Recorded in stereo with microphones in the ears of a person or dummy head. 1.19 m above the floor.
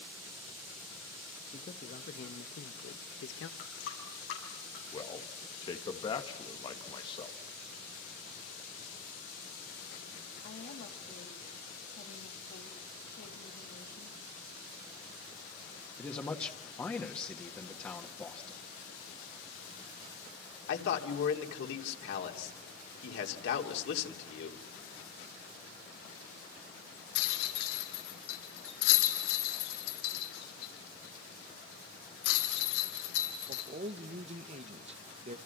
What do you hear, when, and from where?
1.5 s a man speaking: 30° left (ahead or behind), 1.8 m; by 3.5 s 75° left (ahead or behind), 1.4 m
3.6 s a running tap: 65° left (ahead or behind), 6.5 m
4.9 s a man speaking: 30° left (ahead or behind), 1.9 m
10.4 s a woman speaking: 55° left (ahead or behind), 2.5 m
16.0 s a man speaking: 15° left (ahead or behind), 1.4 m
20.7 s a man speaking: 70° left (ahead or behind), 3 m
27.1 s a rattle: 70° left (ahead or behind), 3 m
33.5 s a man speaking: 40° right (ahead or behind), 1.3 m